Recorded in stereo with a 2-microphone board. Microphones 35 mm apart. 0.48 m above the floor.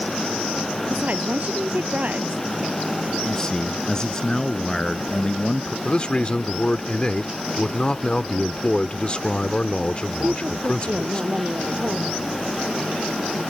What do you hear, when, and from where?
0.9 s a woman speaking: 50° right (ahead or behind)
3.2 s a man speaking: 15° left (ahead or behind)
5.8 s a man speaking: 30° left (ahead or behind)
10.2 s a woman speaking: 45° right (ahead or behind)